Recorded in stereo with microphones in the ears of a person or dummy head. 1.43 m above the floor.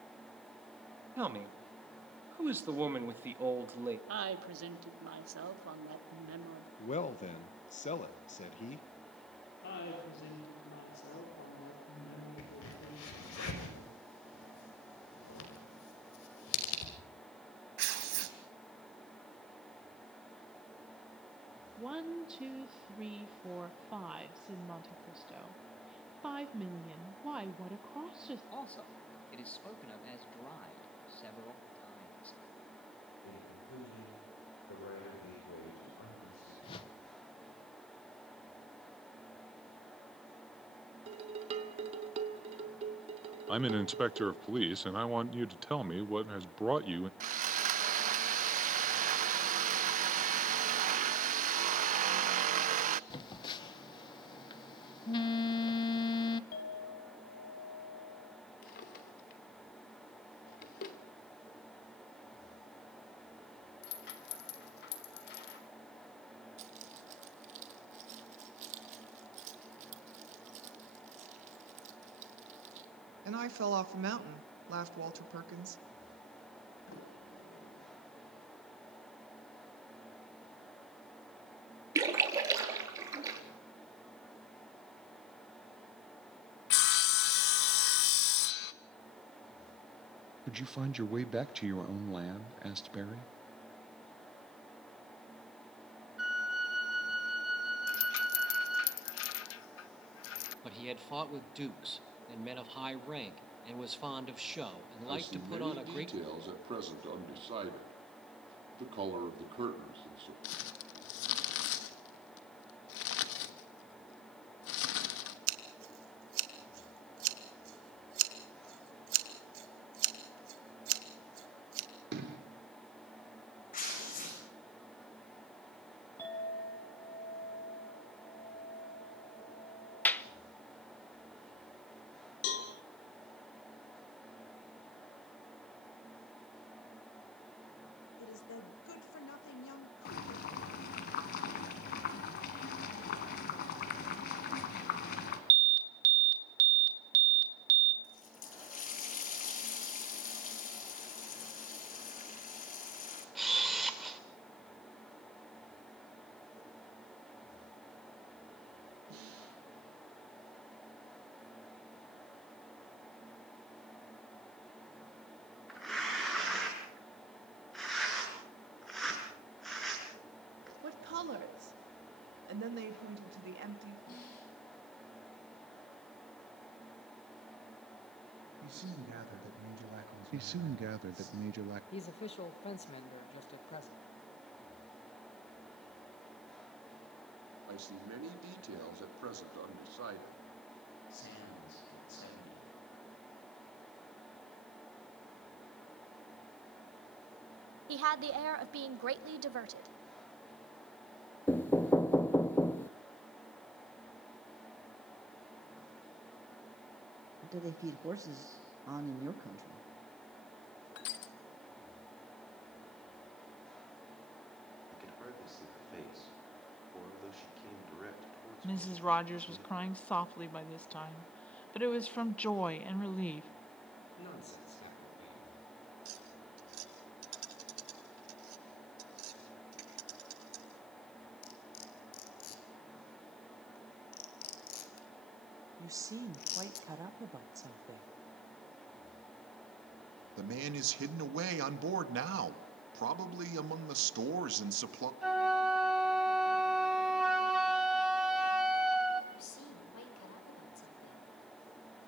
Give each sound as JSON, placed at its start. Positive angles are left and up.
{"t": 1.2, "sound": "a man speaking", "side_deg": -10, "distance_m": 1.7}
{"t": 4.1, "sound": "a woman speaking", "side_deg": -80, "distance_m": 2.5}
{"t": 6.8, "sound": "a man speaking", "side_deg": 40, "distance_m": 1.2}
{"t": 9.6, "sound": "a woman speaking", "side_deg": 55, "distance_m": 5.0}
{"t": 12.4, "sound": "a crack", "side_deg": 85, "distance_m": 5.0}
{"t": 17.8, "sound": "tearing paper", "side_deg": -55, "distance_m": 2.5}
{"t": 21.8, "sound": "a woman speaking", "side_deg": -5, "distance_m": 0.9}
{"t": 28.5, "sound": "a man speaking", "side_deg": 5, "distance_m": 2.0}
{"t": 33.2, "sound": "a man speaking", "side_deg": 70, "distance_m": 6.5}
{"t": 36.6, "sound": "a whoosh", "side_deg": 25, "distance_m": 1.4}
{"t": 41.1, "sound": "dishes clattering", "side_deg": -35, "distance_m": 1.6}
{"t": 43.5, "sound": "a man speaking", "side_deg": -5, "distance_m": 0.5}
{"t": 47.2, "sound": "sawing", "side_deg": -35, "distance_m": 0.5}
{"t": 53.1, "sound": "a phone buzzing", "side_deg": 25, "distance_m": 1.0}
{"t": 56.5, "sound": "a clink", "side_deg": 55, "distance_m": 5.5}
{"t": 58.6, "sound": "a drawer", "side_deg": 50, "distance_m": 3.0}
{"t": 63.8, "sound": "a rattle", "side_deg": 55, "distance_m": 3.5}
{"t": 66.6, "sound": "keys jangling", "side_deg": -40, "distance_m": 2.0}
{"t": 73.2, "sound": "a woman speaking", "side_deg": -70, "distance_m": 1.9}
{"t": 76.9, "sound": "a sliding door", "side_deg": 90, "distance_m": 8.5}
{"t": 82.0, "sound": "a splash", "side_deg": -20, "distance_m": 3.5}
{"t": 86.7, "sound": "sawing", "side_deg": 65, "distance_m": 1.0}
{"t": 90.5, "sound": "a man speaking", "side_deg": -5, "distance_m": 0.9}
{"t": 96.2, "sound": "a flute", "side_deg": -5, "distance_m": 3.0}
{"t": 97.9, "sound": "a rattle", "side_deg": 75, "distance_m": 0.8}
{"t": 100.6, "sound": "a man speaking", "side_deg": -5, "distance_m": 1.6}
{"t": 105.1, "sound": "a man speaking", "side_deg": -30, "distance_m": 2.5}
{"t": 110.4, "sound": "crumpling", "side_deg": 75, "distance_m": 1.4}
{"t": 115.5, "sound": "scissors", "side_deg": -65, "distance_m": 1.7}
{"t": 122.1, "sound": "an explosion", "side_deg": -55, "distance_m": 3.0}
{"t": 123.7, "sound": "tearing paper", "side_deg": 45, "distance_m": 7.0}
{"t": 126.2, "sound": "a clink", "side_deg": 10, "distance_m": 9.5}
{"t": 130.1, "sound": "a clap", "side_deg": 5, "distance_m": 0.8}
{"t": 132.4, "sound": "a cowbell", "side_deg": 70, "distance_m": 3.0}
{"t": 138.2, "sound": "a woman speaking", "side_deg": 70, "distance_m": 2.0}
{"t": 140.1, "sound": "boiling", "side_deg": 55, "distance_m": 2.5}
{"t": 145.5, "sound": "an alarm", "side_deg": -70, "distance_m": 1.7}
{"t": 148.0, "sound": "a running tap", "side_deg": 45, "distance_m": 2.0}
{"t": 153.3, "sound": "a camera shutter", "side_deg": 0, "distance_m": 3.0}
{"t": 159.1, "sound": "a snare drum", "side_deg": -85, "distance_m": 8.0}
{"t": 165.7, "sound": "tearing paper", "side_deg": 5, "distance_m": 7.0}
{"t": 170.8, "sound": "a woman speaking", "side_deg": -55, "distance_m": 2.5}
{"t": 174.1, "sound": "a snare drum", "side_deg": 50, "distance_m": 9.5}
{"t": 178.6, "sound": "a man speaking", "side_deg": -50, "distance_m": 7.0}
{"t": 180.3, "sound": "a man speaking", "side_deg": -60, "distance_m": 0.7}
{"t": 181.9, "sound": "a man speaking", "side_deg": 30, "distance_m": 1.3}
{"t": 187.7, "sound": "a man speaking", "side_deg": -80, "distance_m": 3.0}
{"t": 191.1, "sound": "a man speaking", "side_deg": 60, "distance_m": 9.0}
{"t": 197.9, "sound": "a woman speaking", "side_deg": -65, "distance_m": 0.9}
{"t": 201.5, "sound": "knocking", "side_deg": 10, "distance_m": 0.5}
{"t": 207.4, "sound": "a man speaking", "side_deg": -15, "distance_m": 1.5}
{"t": 210.9, "sound": "crushing", "side_deg": 60, "distance_m": 1.8}
{"t": 214.9, "sound": "a man speaking", "side_deg": 0, "distance_m": 4.5}
{"t": 218.6, "sound": "a woman speaking", "side_deg": 5, "distance_m": 0.9}
{"t": 224.2, "sound": "a man speaking", "side_deg": 30, "distance_m": 4.0}
{"t": 226.1, "sound": "tapping", "side_deg": -80, "distance_m": 9.0}
{"t": 231.4, "sound": "cutlery clinking", "side_deg": 55, "distance_m": 2.0}
{"t": 235.8, "sound": "a woman speaking", "side_deg": -15, "distance_m": 1.2}
{"t": 240.4, "sound": "a man speaking", "side_deg": -70, "distance_m": 2.0}
{"t": 245.2, "sound": "a flute", "side_deg": 0, "distance_m": 2.5}
{"t": 249.3, "sound": "a woman speaking", "side_deg": 85, "distance_m": 6.5}